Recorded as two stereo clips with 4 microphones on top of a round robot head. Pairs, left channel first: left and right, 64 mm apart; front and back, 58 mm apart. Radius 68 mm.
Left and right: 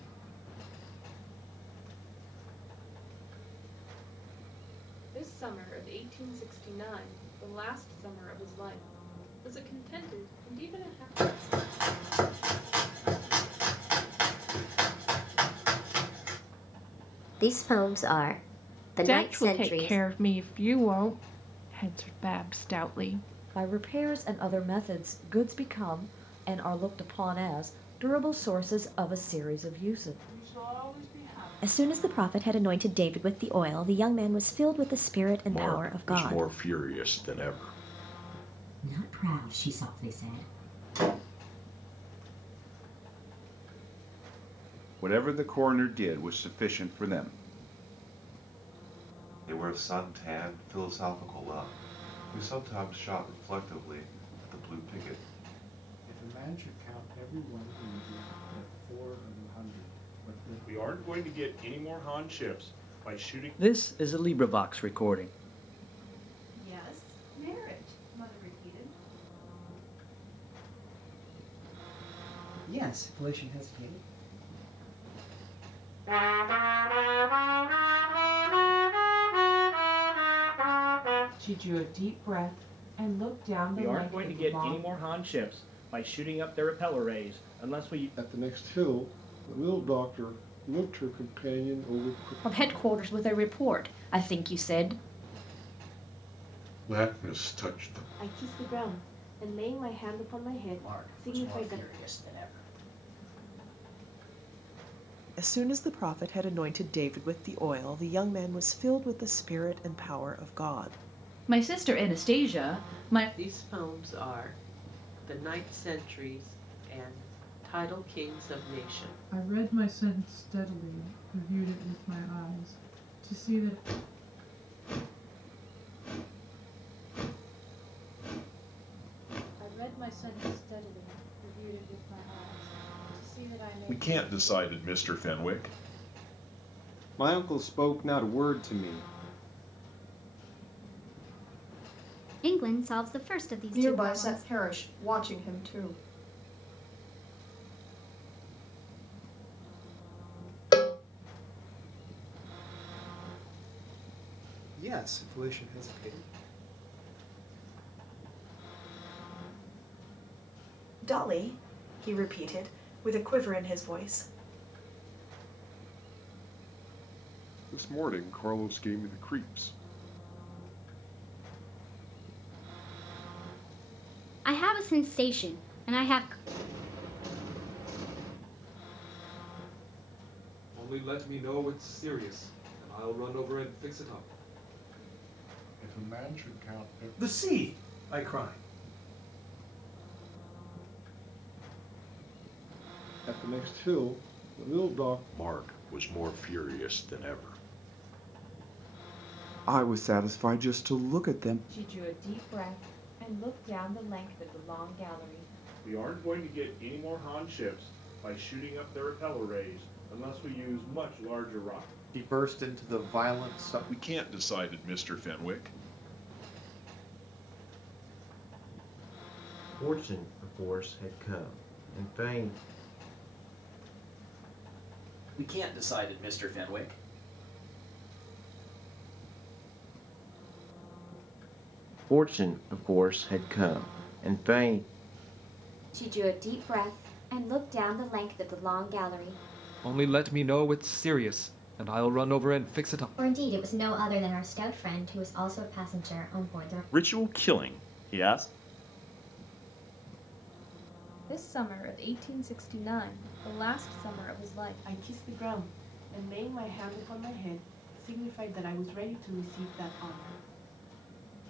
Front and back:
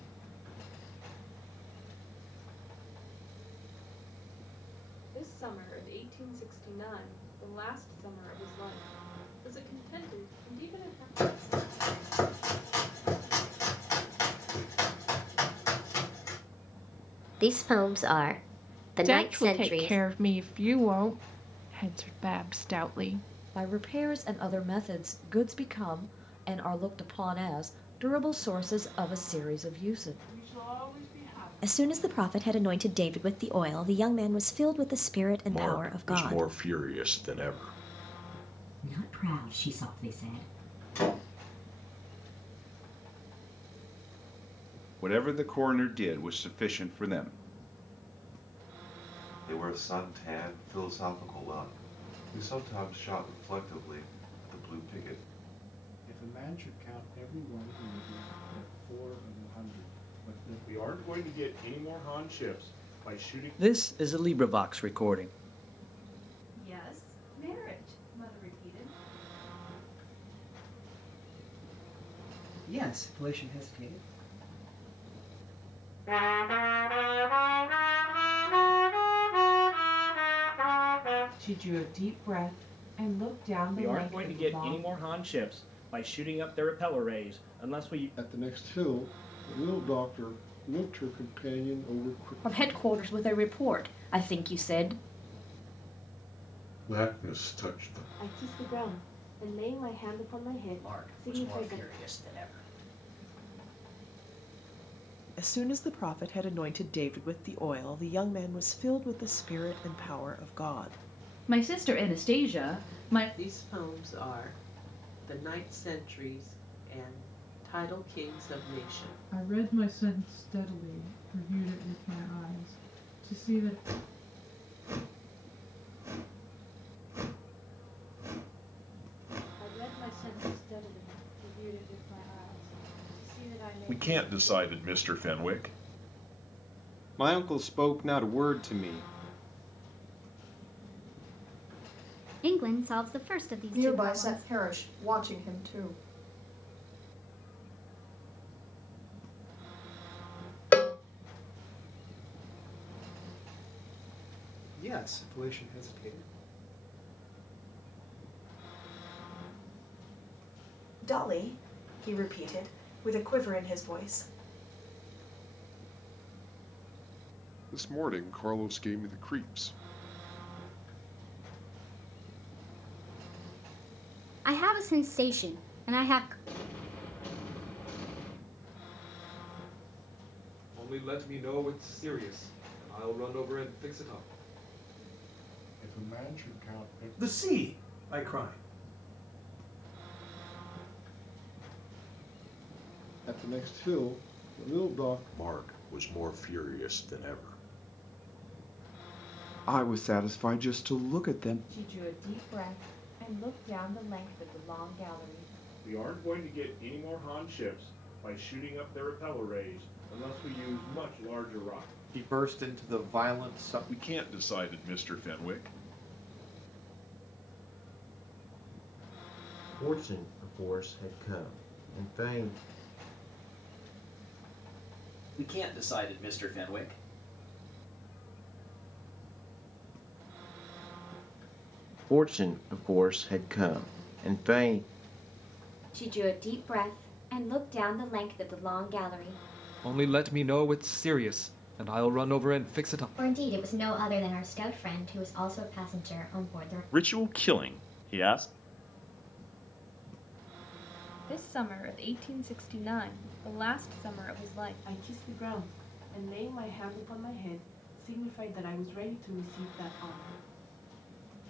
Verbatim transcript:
This summer of eighteen sixty-nine, the last summer of his life, was a contented and even a happy These poems are The Night Sentries. Dad will take care of me if you won't, answered Babs stoutly. By repairs and other methods, goods become, and are looked upon as, durable sources of a series of uses. As soon as the prophet had anointed David with the oil, the young man was filled with the spirit and Mark power of God. Was more furious than ever. Not proud, she softly said. Whatever the coroner did was sufficient for them. They were of sun-tanned, philosophical love, who sometimes shot reflectively at the blue picket. If a man should count every one of them at four of a hundred, but the... We aren't going to get any more Han ships by shooting... This is a LibriVox recording. Yes, marriage, Mother repeated. Yes, Felicia hesitated. She drew a deep breath and looked down the length of the long... We aren't going to get any more Han ships by shooting up their repeller rays unless we... At the next hill, the little doctor looked her companion over quickly. From headquarters with a report, I think you said. Blackness touched them. I kissed the ground, and laying my hand upon my head, Mark was more furious than ever. As soon as the prophet had anointed David with the oil, the young man was filled with the spirit and power of God. My sister Anastasia, my... These poems are The Night Sentries and Tidal Kings of Nation. I read my sentence steadily, reviewed it with my eyes, to see that... I read my sentence steadily, reviewed it with my eyes, to see that I made... We can't, decided Mister Fenwick. My uncle spoke not a word to me. England solves the first of these two problems. Nearby sat Parrish, watching him too. Yes, Felicia hesitated. Dolly, he repeated, with a quiver in his voice. This morning, Carlos gave me the creeps. I have a sensation, and I have... Only let me know it's serious, and I'll run over and fix it up. If a man should count... Every... The sea, I cried. At the next hill, the little doc... Mark was more furious than ever. I was satisfied just to look at them. She drew a deep breath and looked down the length of the long gallery. We aren't going to get any more Han ships by shooting up their repeller rays unless we use much larger rockets. He burst into the violent... Su we can't, decided Mister Fenwick. Fortune, of course, had come, and fame... We can't, decided Mister Fenwick. Fortune, of course, had come, and fame... She drew a deep breath and looked down the length of the long gallery. Only let me know it's serious, and I'll run over and fix it up. For indeed it was no other than our stout friend who was also a passenger on board the... Ritual killing, he asked. This summer of eighteen sixty-nine, the last summer of his life, I kissed the ground, and laying my hand upon my head, signified that I was ready to receive that honor.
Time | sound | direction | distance
5.1 | a woman speaking | straight ahead | 3 m
11.2 | chopping | 30° right | 2.5 m
17.4 | a woman speaking | 120° left | 0.9 m
19.1 | a woman speaking | 130° left | 0.6 m
23.6 | a woman speaking | 110° right | 1.0 m
30.2 | a woman speaking | 60° right | 6 m
31.6 | a woman speaking | 105° right | 0.6 m
35.5 | a man speaking | 130° left | 1.0 m
38.8 | a woman speaking | 55° right | 7 m
41.0 | a door slam | 55° right | 4 m
45.0 | a man speaking | 95° right | 1.0 m
49.5 | a man speaking | 35° right | 4.5 m
56.1 | a man speaking | 55° right | 5 m
60.7 | a man speaking | 10° right | 2 m
63.6 | a man speaking | 120° left | 0.6 m
66.5 | a woman speaking | 85° right | 3.5 m
72.7 | a man speaking | 95° right | 4.5 m
76.1 | a trumpet | 60° right | 4 m
81.4 | a woman speaking | 90° right | 5 m
83.8 | a man speaking | 110° right | 1.2 m
88.2 | a man speaking | 50° right | 1.6 m
92.4 | a woman speaking | 30° left | 1.1 m
96.9 | a man speaking | 10° right | 2.5 m
98.2 | a woman speaking | 5° left | 1.9 m
100.8 | a man speaking | 85° right | 6 m
105.4 | a woman speaking | 45° right | 0.7 m
111.5 | a woman speaking | straight ahead | 1.0 m
113.4 | a woman speaking | 25° right | 2.5 m
119.3 | a woman speaking | 50° right | 6.5 m
123.8 | a whoosh | 160° left | 1.5 m
129.6 | a woman speaking | 60° right | 6.5 m
133.9 | a man speaking | 135° left | 1.0 m
137.2 | a man speaking | 95° left | 0.7 m
142.4 | a woman speaking | 150° left | 0.8 m
143.7 | a woman speaking | 175° left | 1.6 m
150.7 | a cowbell | 65° left | 0.8 m
154.8 | a man speaking | 50° right | 1.5 m
161.0 | a woman speaking | 25° right | 3 m
167.7 | a man speaking | 85° left | 0.7 m
174.4 | a woman speaking | 155° left | 0.8 m
176.4 | an explosion | 60° right | 6 m
180.8 | a man speaking | 110° right | 2 m
185.8 | a man speaking | 30° right | 4 m
187.2 | a man speaking | 140° right | 1.9 m
193.3 | a man speaking | 35° right | 1.4 m
195.3 | a man speaking | 20° left | 1.2 m
199.7 | a woman speaking | 60° right | 0.7 m
201.7 | a woman speaking | 35° left | 1.4 m
205.8 | a man speaking | 35° right | 3.5 m
212.1 | a man speaking | 135° right | 1.0 m
213.9 | a man speaking | 5° right | 1.2 m
219.8 | a man speaking | 25° left | 2 m
225.4 | a man speaking | 45° right | 4.5 m
232.1 | a man speaking | 120° right | 0.8 m
235.9 | a woman speaking | 60° right | 1.9 m
239.8 | a man speaking | 135° right | 0.6 m
243.2 | a woman speaking | 60° right | 4 m
246.9 | a man speaking | 55° left | 0.6 m
251.3 | a woman speaking | 65° left | 1.1 m
254.8 | a woman speaking | 35° right | 4 m